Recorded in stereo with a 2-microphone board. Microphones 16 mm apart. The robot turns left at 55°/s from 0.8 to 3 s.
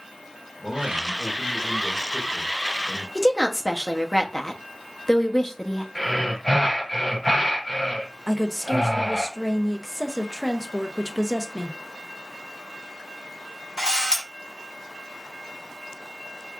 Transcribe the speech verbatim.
Orion opened the window quickly. He did not specially regret that, though he wished that he had... I could scarcely restrain the excessive transport which possessed me.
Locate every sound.
0.6 s a man speaking: 80° left, 3.5 m; by 3.0 s 40° right, 3.5 m
3.1 s a woman speaking: 15° left (ahead or behind), 0.8 m
6.0 s breathing: centre (ahead or behind), 3 m
8.3 s a woman speaking: 20° right (ahead or behind), 0.6 m
13.8 s a camera shutter: 50° right (ahead or behind), 1.7 m